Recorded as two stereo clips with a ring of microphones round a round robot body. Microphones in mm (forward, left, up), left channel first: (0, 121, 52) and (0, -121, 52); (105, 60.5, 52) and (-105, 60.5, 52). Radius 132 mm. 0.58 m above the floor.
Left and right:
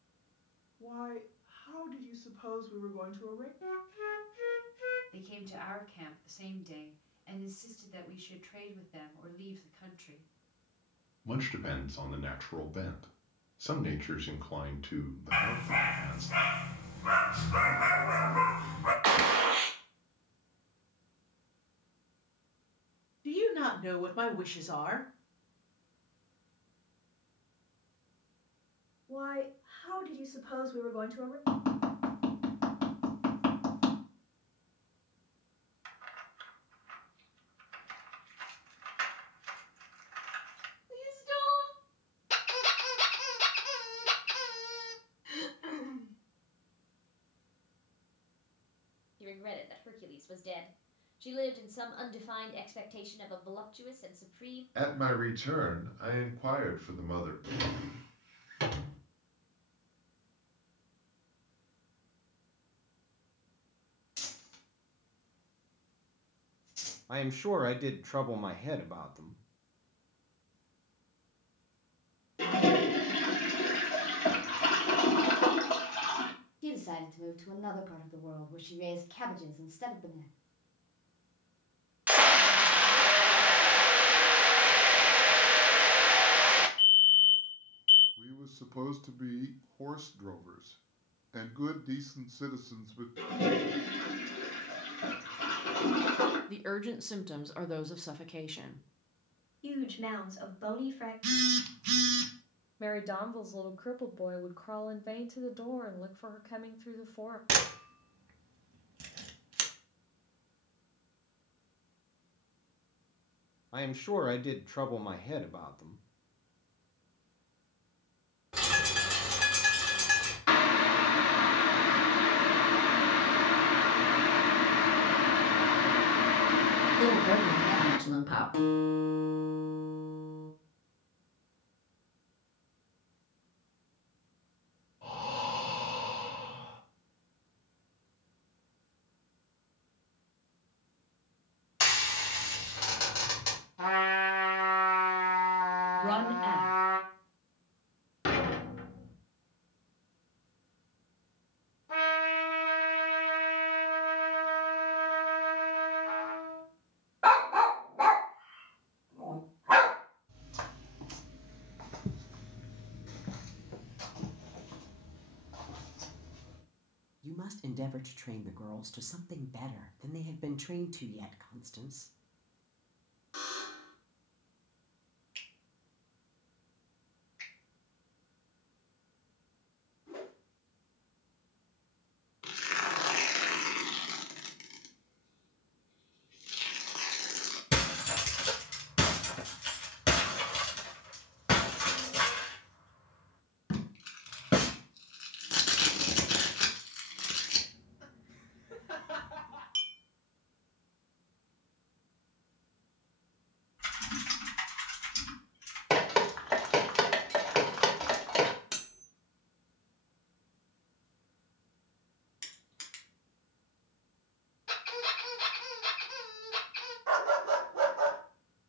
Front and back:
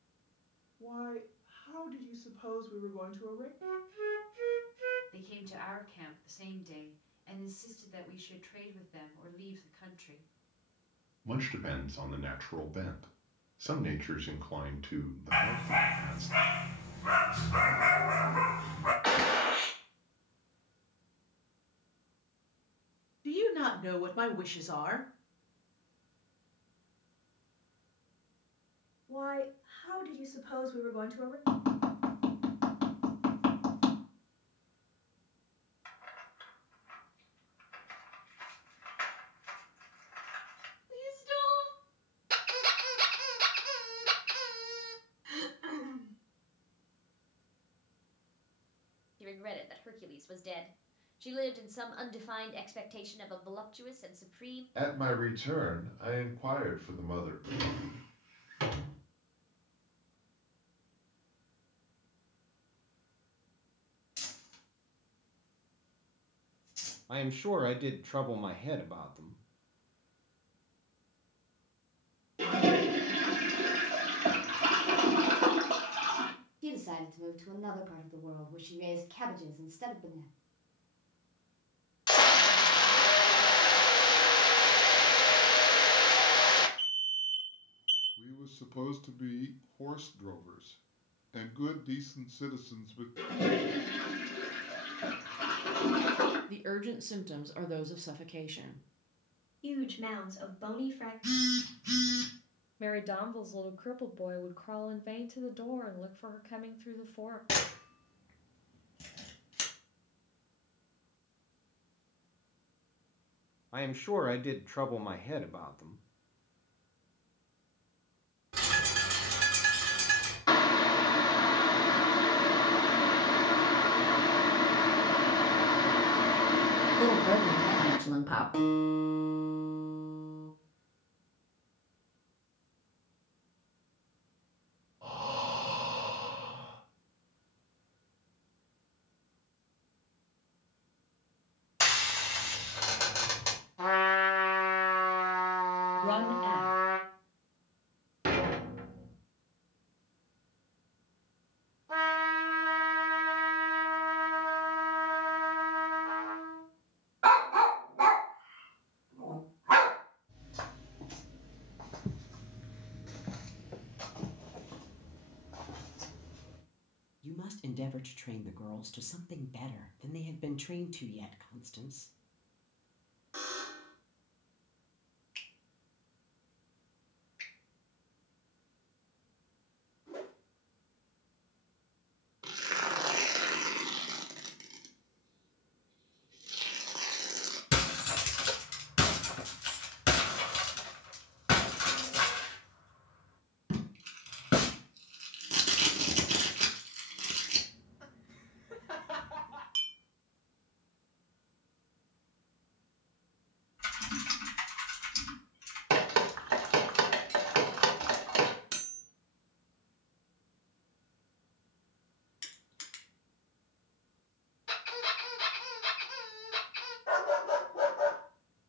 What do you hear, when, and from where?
0.8 s a woman speaking: 55° left, 1.9 m
3.6 s a flute: 140° left, 0.7 m
5.1 s a woman speaking: 30° left, 3 m
11.2 s a man speaking: 145° left, 1.0 m
15.3 s a dog barking: 75° left, 2.5 m
19.0 s a gunshot: 90° right, 0.7 m
23.2 s a woman speaking: 40° left, 1.2 m
29.1 s a woman speaking: 20° left, 1.8 m
31.5 s tapping: 35° left, 3 m
35.9 s keys jangling: 80° right, 0.7 m
40.9 s crying: 10° left, 1.2 m
42.3 s a squeak: 145° left, 0.8 m
45.2 s throat clearing: 150° left, 0.7 m
49.2 s a woman speaking: 95° left, 0.8 m
54.8 s a man speaking: 120° right, 1.2 m
57.4 s a drawer: 140° right, 0.7 m
64.2 s crumpling: 40° left, 1.8 m
67.1 s a man speaking: 150° right, 0.6 m
72.4 s a toilet flushing: 135° left, 1.3 m
76.6 s a woman speaking: 140° left, 1.3 m
82.1 s a scream: 15° right, 0.7 m
86.8 s a fire alarm: 65° left, 2.5 m
88.2 s a man speaking: 25° right, 0.7 m
93.2 s a toilet flushing: 75° left, 2 m
96.5 s a woman speaking: 175° right, 0.7 m
99.6 s a woman speaking: 60° left, 2.5 m
101.2 s a phone buzzing: 100° right, 0.6 m
102.8 s a woman speaking: 20° left, 0.7 m
107.5 s a camera shutter: 70° right, 0.6 m
113.7 s a man speaking: 60° left, 0.5 m
118.5 s a bird: 175° right, 1.1 m
120.5 s boiling: 70° left, 0.6 m
127.0 s a woman speaking: 75° left, 0.8 m
128.5 s a guitar: 85° left, 1.4 m
135.0 s breathing: 115° left, 1.7 m
141.8 s frying: 75° left, 2.5 m
143.8 s a trumpet: 75° left, 2.5 m
146.0 s a woman speaking: 5° right, 1.0 m
148.2 s dishes clattering: 130° left, 1.2 m
151.9 s a trumpet: 115° left, 1.6 m
157.2 s a dog barking: 175° right, 1.1 m
160.3 s footsteps: 110° right, 1.2 m; by 166.6 s 75° left, 2 m
167.2 s a woman speaking: 25° right, 0.7 m
173.3 s a buzzer: 100° left, 1.2 m
175.3 s a finger snap: 80° right, 1.1 m
177.4 s a finger snap: 55° left, 3 m
180.1 s a whoosh: 75° left, 3 m
182.4 s tearing paper: 105° left, 0.7 m
187.7 s breaking glass: 20° left, 1.8 m
193.7 s tape being pulled: 125° left, 1.1 m
197.7 s laughter: 80° left, 1.3 m
199.8 s a clink: 150° right, 0.5 m
203.8 s typing on a keyboard: 40° left, 3 m
205.9 s dripping: straight behind, 0.9 m
208.7 s cutlery clinking: straight behind, 0.9 m
212.4 s crushing: 15° left, 1.8 m
214.7 s a squeak: 35° left, 2 m
217.1 s a dog barking: 70° right, 0.8 m